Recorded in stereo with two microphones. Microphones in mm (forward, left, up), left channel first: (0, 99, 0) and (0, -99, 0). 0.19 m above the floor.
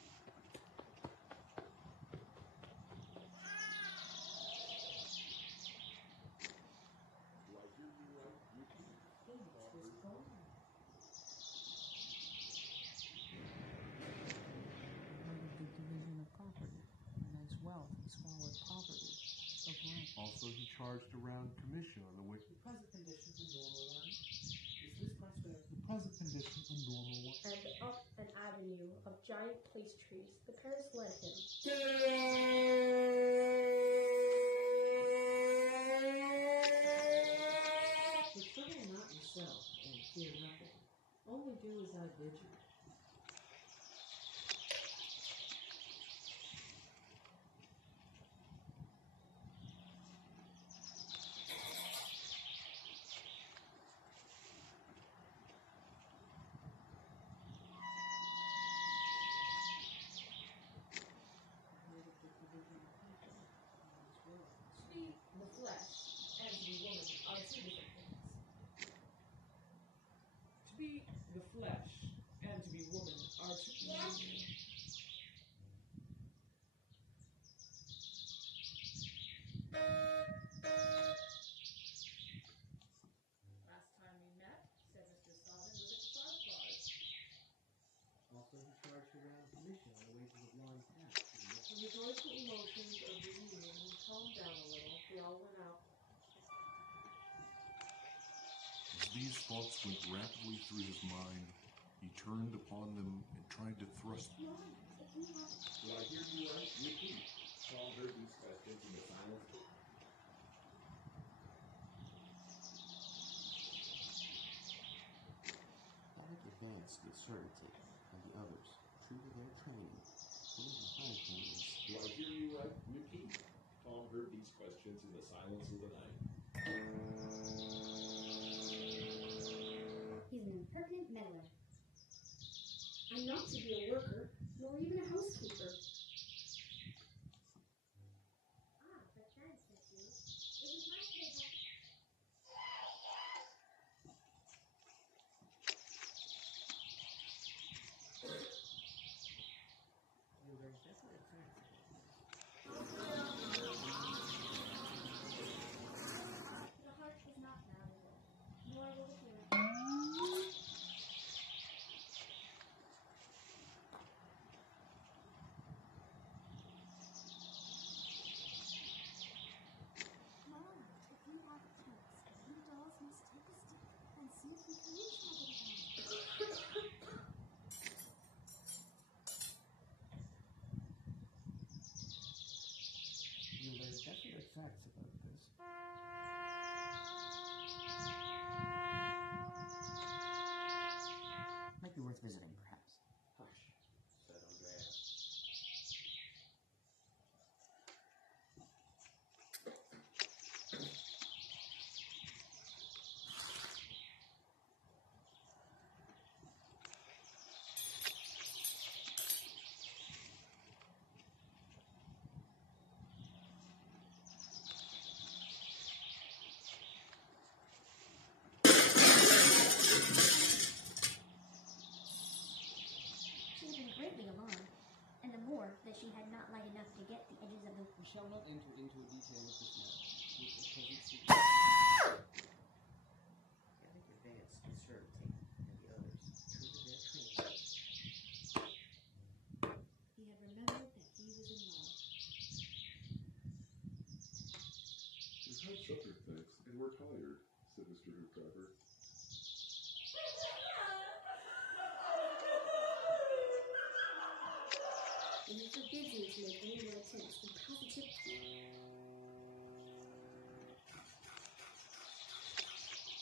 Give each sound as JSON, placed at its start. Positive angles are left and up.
{"t": 0.3, "sound": "footsteps", "side_deg": 50, "distance_m": 1.2}
{"t": 3.3, "sound": "a cat meowing", "side_deg": -25, "distance_m": 0.9}
{"t": 7.5, "sound": "a man speaking", "side_deg": -25, "distance_m": 3.0}
{"t": 9.0, "sound": "a woman speaking", "side_deg": 30, "distance_m": 6.0}
{"t": 13.3, "sound": "an explosion", "side_deg": 40, "distance_m": 3.0}
{"t": 15.1, "sound": "a woman speaking", "side_deg": -20, "distance_m": 1.0}
{"t": 20.2, "sound": "a man speaking", "side_deg": 15, "distance_m": 1.3}
{"t": 22.5, "sound": "a man speaking", "side_deg": 25, "distance_m": 6.5}
{"t": 25.7, "sound": "a man speaking", "side_deg": 30, "distance_m": 1.1}
{"t": 27.4, "sound": "a woman speaking", "side_deg": -20, "distance_m": 3.5}
{"t": 31.6, "sound": "a shout", "side_deg": -50, "distance_m": 3.5}
{"t": 38.3, "sound": "a woman speaking", "side_deg": 30, "distance_m": 6.0}
{"t": 44.7, "sound": "dripping", "side_deg": -40, "distance_m": 3.5}
{"t": 51.5, "sound": "writing", "side_deg": 60, "distance_m": 3.5}
{"t": 57.7, "sound": "a trumpet", "side_deg": -20, "distance_m": 2.5}
{"t": 61.7, "sound": "a woman speaking", "side_deg": 80, "distance_m": 6.5}
{"t": 64.8, "sound": "a woman speaking", "side_deg": 65, "distance_m": 7.5}
{"t": 70.7, "sound": "a woman speaking", "side_deg": -40, "distance_m": 3.5}
{"t": 73.8, "sound": "a child speaking", "side_deg": 65, "distance_m": 4.0}
{"t": 79.7, "sound": "a fire alarm", "side_deg": 65, "distance_m": 4.5}
{"t": 83.6, "sound": "a woman speaking", "side_deg": 65, "distance_m": 5.0}
{"t": 88.3, "sound": "a man speaking", "side_deg": 65, "distance_m": 2.5}
{"t": 91.7, "sound": "a woman speaking", "side_deg": 70, "distance_m": 7.5}
{"t": 96.5, "sound": "a flute", "side_deg": 30, "distance_m": 1.7}
{"t": 98.9, "sound": "a man speaking", "side_deg": 0, "distance_m": 1.9}
{"t": 104.4, "sound": "a woman speaking", "side_deg": 70, "distance_m": 7.0}
{"t": 105.8, "sound": "a man speaking", "side_deg": 80, "distance_m": 5.0}
{"t": 109.5, "sound": "a cowbell", "side_deg": 10, "distance_m": 5.5}
{"t": 116.2, "sound": "a man speaking", "side_deg": -25, "distance_m": 1.4}
{"t": 121.9, "sound": "a man speaking", "side_deg": 35, "distance_m": 5.5}
{"t": 126.5, "sound": "a microwave", "side_deg": 5, "distance_m": 3.0}
{"t": 130.3, "sound": "a woman speaking", "side_deg": -35, "distance_m": 3.0}
{"t": 133.1, "sound": "a woman speaking", "side_deg": 55, "distance_m": 7.5}
{"t": 138.8, "sound": "a woman speaking", "side_deg": 70, "distance_m": 3.0}
{"t": 142.4, "sound": "a scream", "side_deg": 45, "distance_m": 6.0}
{"t": 148.2, "sound": "a cough", "side_deg": 15, "distance_m": 5.0}
{"t": 150.4, "sound": "a man speaking", "side_deg": 55, "distance_m": 3.0}
{"t": 152.7, "sound": "a sneeze", "side_deg": -15, "distance_m": 2.0}
{"t": 156.8, "sound": "a woman speaking", "side_deg": 70, "distance_m": 5.5}
{"t": 159.5, "sound": "a bell", "side_deg": -20, "distance_m": 1.2}
{"t": 163.9, "sound": "a clap", "side_deg": 60, "distance_m": 5.5}
{"t": 170.5, "sound": "a woman speaking", "side_deg": 15, "distance_m": 1.7}
{"t": 176.0, "sound": "a cough", "side_deg": -15, "distance_m": 4.5}
{"t": 177.7, "sound": "cutlery clinking", "side_deg": 15, "distance_m": 6.0}
{"t": 183.6, "sound": "a man speaking", "side_deg": 25, "distance_m": 1.7}
{"t": 185.6, "sound": "a trumpet", "side_deg": -10, "distance_m": 1.0}
{"t": 191.8, "sound": "a man speaking", "side_deg": 15, "distance_m": 1.6}
{"t": 193.3, "sound": "a man speaking", "side_deg": 20, "distance_m": 5.0}
{"t": 199.5, "sound": "a thud", "side_deg": -65, "distance_m": 0.9}
{"t": 203.3, "sound": "crumpling", "side_deg": -20, "distance_m": 3.0}
{"t": 207.8, "sound": "cutlery clinking", "side_deg": 65, "distance_m": 3.0}
{"t": 218.6, "sound": "breaking glass", "side_deg": 85, "distance_m": 1.0}
{"t": 222.1, "sound": "a doorbell", "side_deg": -35, "distance_m": 3.0}
{"t": 223.6, "sound": "a woman speaking", "side_deg": 5, "distance_m": 2.0}
{"t": 228.0, "sound": "a man speaking", "side_deg": -30, "distance_m": 1.0}
{"t": 231.3, "sound": "a drill", "side_deg": -10, "distance_m": 1.5}
{"t": 233.8, "sound": "a man speaking", "side_deg": 60, "distance_m": 4.5}
{"t": 237.4, "sound": "chopping", "side_deg": -30, "distance_m": 1.5}
{"t": 240.2, "sound": "a woman speaking", "side_deg": -40, "distance_m": 2.5}
{"t": 245.5, "sound": "a man speaking", "side_deg": 70, "distance_m": 7.0}
{"t": 250.1, "sound": "laughter", "side_deg": 40, "distance_m": 2.5}
{"t": 255.5, "sound": "a woman speaking", "side_deg": -60, "distance_m": 3.5}
{"t": 258.1, "sound": "a microwave", "side_deg": -35, "distance_m": 3.0}
{"t": 260.9, "sound": "a camera shutter", "side_deg": 50, "distance_m": 7.0}